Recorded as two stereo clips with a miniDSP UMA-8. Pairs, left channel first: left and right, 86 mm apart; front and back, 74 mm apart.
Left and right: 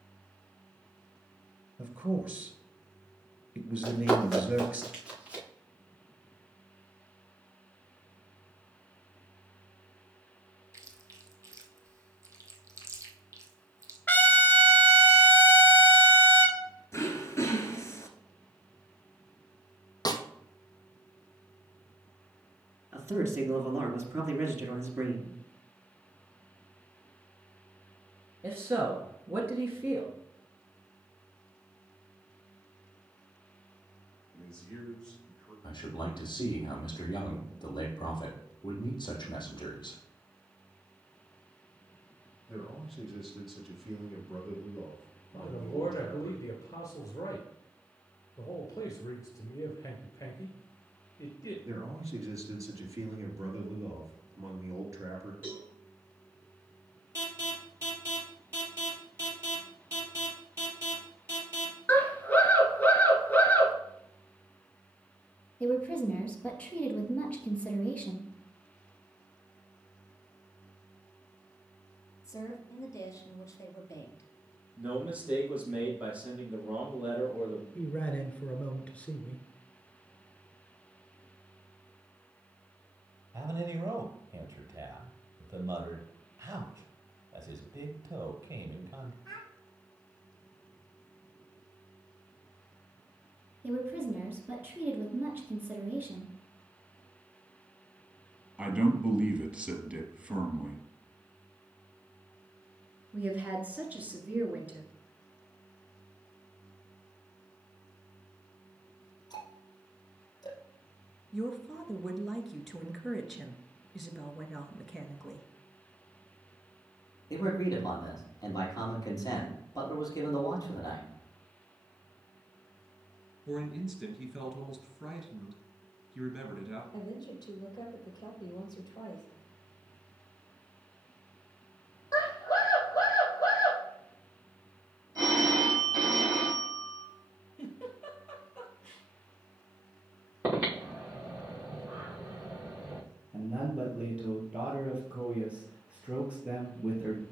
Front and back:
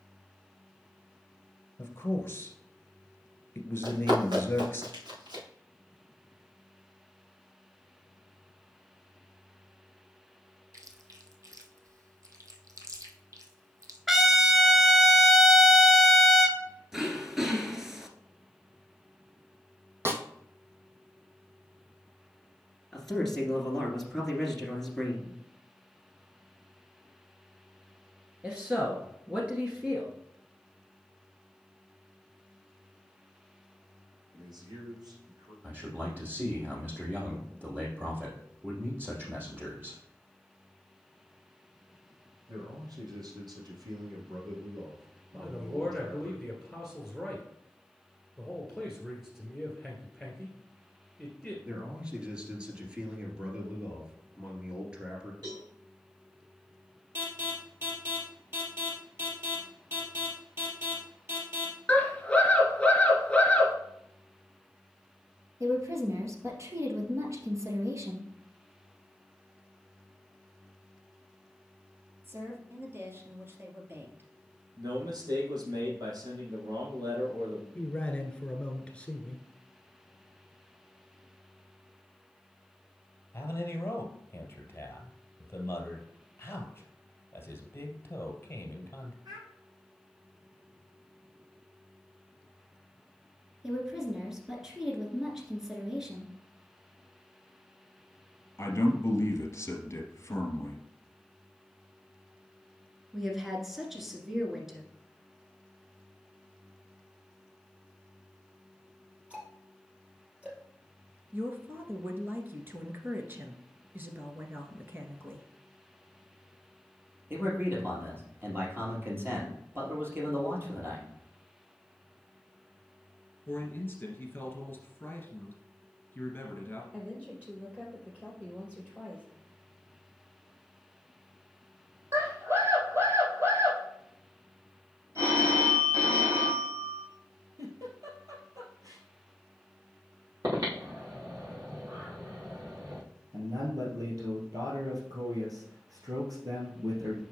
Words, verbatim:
Of course, it was the name of Xerxes. A third signal of alarm was probably registered on his brain. If so, what did he feel? In his ears, I should like to see how Mister Young, the late prophet, would meet such messengers. There always existed such a feeling of brotherly love. My lord, I believe the apostle's right. The whole place reeks to me of hanky-panky. It did. There always existed such a feeling of brotherly love among the old trappers. They were prisoners, but treated with much consideration. Served in the dish in which they were baked. No mistake was made by sending the wrong letter or the... He ran in for a moment to see me. Haven't any rope, answered Tab, with a muttered, ouch, as his big toe came in contact. They were prisoners, but treated with much consideration. I don't believe it, said Dick firmly. We have had such a severe winter. Your father would like you to encourage him, Isabel went on mechanically. They were agreed upon this, and by common consent, Butler was given the watch for the night. For an instant he felt almost frightened. He remembered it after. I ventured to look up at the Kelpie once or twice. And none but Leto, daughter of Coeus, strokes them with her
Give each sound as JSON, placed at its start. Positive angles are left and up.
{"t": 1.8, "sound": "a man speaking", "azimuth_deg": -30, "distance_m": 1.3}
{"t": 3.8, "sound": "running footsteps", "azimuth_deg": 165, "distance_m": 4.0}
{"t": 10.7, "sound": "chewing", "azimuth_deg": -140, "distance_m": 1.0}
{"t": 14.1, "sound": "a trumpet", "azimuth_deg": 95, "distance_m": 0.8}
{"t": 16.9, "sound": "throat clearing", "azimuth_deg": 100, "distance_m": 1.0}
{"t": 20.1, "sound": "a snare drum", "azimuth_deg": 125, "distance_m": 0.8}
{"t": 22.9, "sound": "a man speaking", "azimuth_deg": -85, "distance_m": 1.8}
{"t": 28.4, "sound": "a man speaking", "azimuth_deg": -120, "distance_m": 1.4}
{"t": 34.3, "sound": "a man speaking", "azimuth_deg": 170, "distance_m": 4.5}
{"t": 35.6, "sound": "a man speaking", "azimuth_deg": 115, "distance_m": 2.5}
{"t": 42.5, "sound": "a man speaking", "azimuth_deg": 180, "distance_m": 3.0}
{"t": 45.3, "sound": "a man speaking", "azimuth_deg": 90, "distance_m": 1.5}
{"t": 51.6, "sound": "a man speaking", "azimuth_deg": -110, "distance_m": 2.0}
{"t": 55.4, "sound": "a cowbell", "azimuth_deg": -155, "distance_m": 4.0}
{"t": 57.1, "sound": "an alarm", "azimuth_deg": -140, "distance_m": 3.5}
{"t": 61.9, "sound": "a scream", "azimuth_deg": 55, "distance_m": 1.9}
{"t": 65.6, "sound": "a woman speaking", "azimuth_deg": 160, "distance_m": 1.8}
{"t": 72.2, "sound": "a woman speaking", "azimuth_deg": 130, "distance_m": 2.0}
{"t": 74.8, "sound": "a man speaking", "azimuth_deg": -165, "distance_m": 3.5}
{"t": 77.8, "sound": "a man speaking", "azimuth_deg": 45, "distance_m": 1.1}
{"t": 83.3, "sound": "a man speaking", "azimuth_deg": -50, "distance_m": 1.8}
{"t": 89.2, "sound": "a child speaking", "azimuth_deg": 175, "distance_m": 3.5}
{"t": 93.6, "sound": "a woman speaking", "azimuth_deg": -105, "distance_m": 1.8}
{"t": 98.6, "sound": "a man speaking", "azimuth_deg": -25, "distance_m": 1.6}
{"t": 103.1, "sound": "a woman speaking", "azimuth_deg": -100, "distance_m": 1.3}
{"t": 109.3, "sound": "ticking", "azimuth_deg": 110, "distance_m": 2.5}
{"t": 111.3, "sound": "a woman speaking", "azimuth_deg": 180, "distance_m": 1.2}
{"t": 117.3, "sound": "a man speaking", "azimuth_deg": 130, "distance_m": 3.0}
{"t": 123.5, "sound": "a man speaking", "azimuth_deg": -15, "distance_m": 1.9}
{"t": 126.9, "sound": "a woman speaking", "azimuth_deg": 110, "distance_m": 2.5}
{"t": 132.1, "sound": "a scream", "azimuth_deg": 135, "distance_m": 3.0}
{"t": 135.2, "sound": "a phone ringing", "azimuth_deg": -135, "distance_m": 3.5}
{"t": 137.6, "sound": "a giggle", "azimuth_deg": 165, "distance_m": 1.6}
{"t": 140.4, "sound": "breathing", "azimuth_deg": -155, "distance_m": 4.0}
{"t": 143.3, "sound": "a man speaking", "azimuth_deg": -165, "distance_m": 1.9}